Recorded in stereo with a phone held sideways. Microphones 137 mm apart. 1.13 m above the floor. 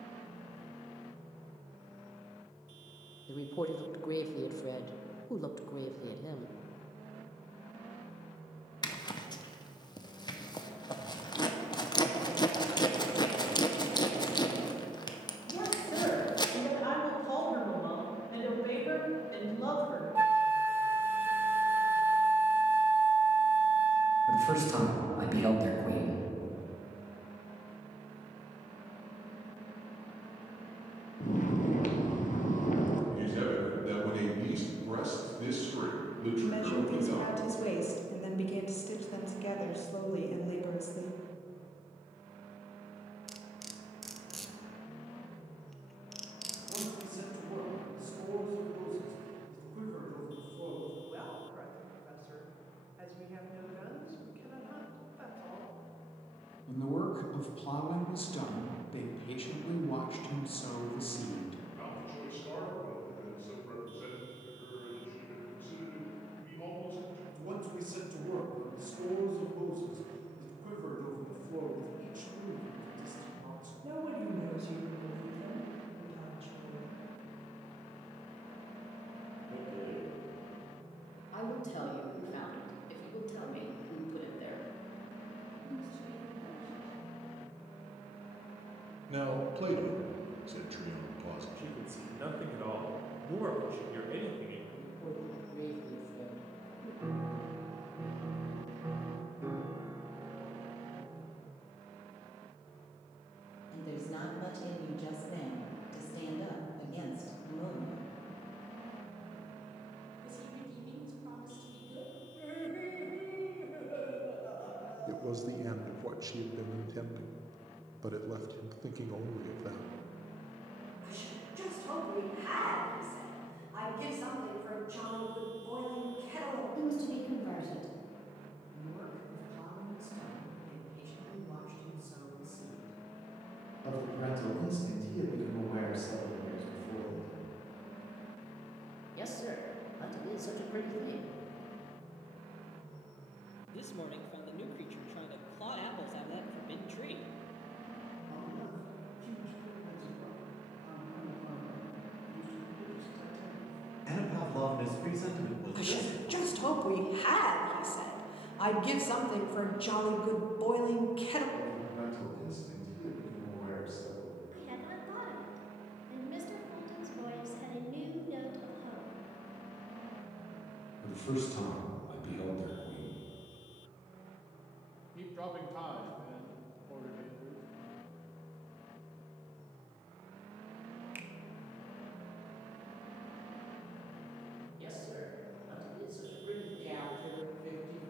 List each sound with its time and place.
3.3 s a woman speaking: 25° left (ahead or behind), 0.5 m
8.8 s a zipper: 30° left (ahead or behind), 0.5 m
15.5 s a woman speaking: 25° left (ahead or behind), 2 m
20.1 s a flute: 15° right (ahead or behind), 0.5 m
24.3 s a man speaking: 20° right (ahead or behind), 1.3 m
31.2 s snoring: 70° left (ahead or behind), 0.7 m
33.1 s a man speaking: 60° right (ahead or behind), 2 m
36.4 s a woman speaking: 55° left (ahead or behind), 1.1 m
43.3 s cutlery clinking: centre (ahead or behind), 0.5 m
46.6 s a man speaking: 75° right (ahead or behind), 2.5 m
51.0 s a woman speaking: 15° right (ahead or behind), 1.6 m
56.7 s a woman speaking: 45° left (ahead or behind), 1.0 m
61.8 s a man speaking: 15° left (ahead or behind), 3 m
67.3 s a man speaking: 75° right (ahead or behind), 1.5 m
73.8 s a woman speaking: 50° right (ahead or behind), 2.5 m
79.5 s a rattle: 35° right (ahead or behind), 1.7 m
81.3 s a woman speaking: 65° left (ahead or behind), 1.6 m
85.6 s a woman speaking: 75° right (ahead or behind), 2 m
89.1 s a man speaking: 50° right (ahead or behind), 1.0 m
91.6 s a man speaking: 15° right (ahead or behind), 0.7 m
94.7 s a woman speaking: 25° left (ahead or behind), 2.0 m
97.0 s a piano: 20° right (ahead or behind), 0.7 m
103.7 s a woman speaking: 45° left (ahead or behind), 1.0 m
110.2 s a woman speaking: 35° right (ahead or behind), 2.5 m
112.4 s laughter: 15° left (ahead or behind), 2.5 m
115.1 s a man speaking: 25° right (ahead or behind), 0.5 m
121.0 s a woman speaking: 25° right (ahead or behind), 2.5 m
126.8 s a woman speaking: 30° left (ahead or behind), 1.3 m
128.7 s a woman speaking: 20° right (ahead or behind), 2 m
133.8 s a man speaking: 50° left (ahead or behind), 2.5 m
139.2 s a man speaking: 25° left (ahead or behind), 1.1 m
143.7 s a man speaking: 55° left (ahead or behind), 0.5 m
148.3 s a man speaking: 65° right (ahead or behind), 1.3 m
154.1 s a man speaking: 25° left (ahead or behind), 1.1 m
155.8 s a woman speaking: 45° left (ahead or behind), 0.8 m
161.6 s a man speaking: 55° left (ahead or behind), 3 m
164.5 s a woman speaking: 70° right (ahead or behind), 1.1 m
171.0 s a man speaking: 55° left (ahead or behind), 1.3 m
175.2 s a man speaking: 5° right (ahead or behind), 0.8 m
181.2 s a finger snap: 15° right (ahead or behind), 0.5 m
184.8 s a man speaking: 40° right (ahead or behind), 3 m
186.8 s a woman speaking: 65° right (ahead or behind), 3 m